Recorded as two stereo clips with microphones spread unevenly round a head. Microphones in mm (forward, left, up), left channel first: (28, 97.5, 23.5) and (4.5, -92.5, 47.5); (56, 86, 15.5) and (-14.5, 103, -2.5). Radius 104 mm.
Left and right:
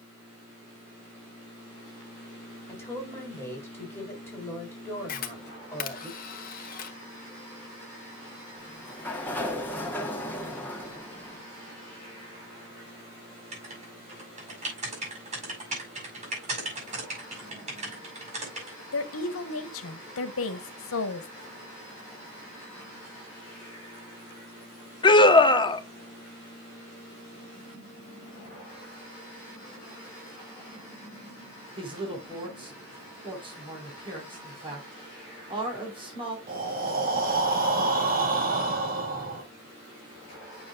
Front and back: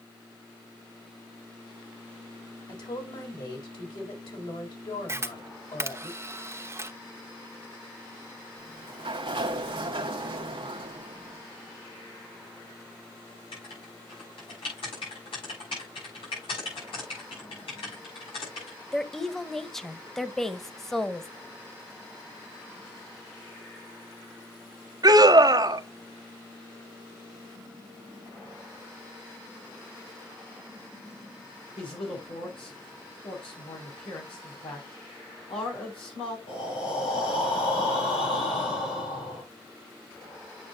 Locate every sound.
2.7 s a woman speaking: 5° left, 5 m
5.1 s a camera shutter: 115° left, 1.0 m
8.6 s a sliding door: 170° left, 1.3 m
13.5 s writing: 40° right, 6 m
18.9 s a woman speaking: 75° left, 1.4 m
25.0 s a scream: 150° left, 1.2 m
31.8 s a man speaking: 30° right, 5.5 m
36.5 s breathing: 50° right, 2.5 m